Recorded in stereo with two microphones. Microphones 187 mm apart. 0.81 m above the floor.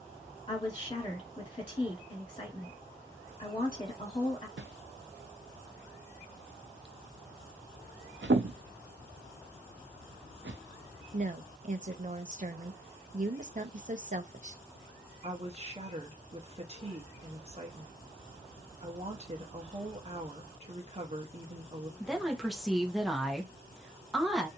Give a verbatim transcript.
I was shattered with fatigue and excitement. I wanted a whole hour. No, answered Nora sternly. You must not be so selfish. I was shattered with fatigue and excitement. I wanted a whole hour to recover even a little. Then I perceived that I, I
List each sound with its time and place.
0.5 s a woman speaking: 30° left (ahead or behind), 1.9 m
4.6 s a whoosh: 75° right (ahead or behind), 0.5 m
11.1 s a woman speaking: 45° right (ahead or behind), 0.6 m
15.2 s a woman speaking: 35° right (ahead or behind), 0.8 m
22.0 s a woman speaking: centre (ahead or behind), 0.9 m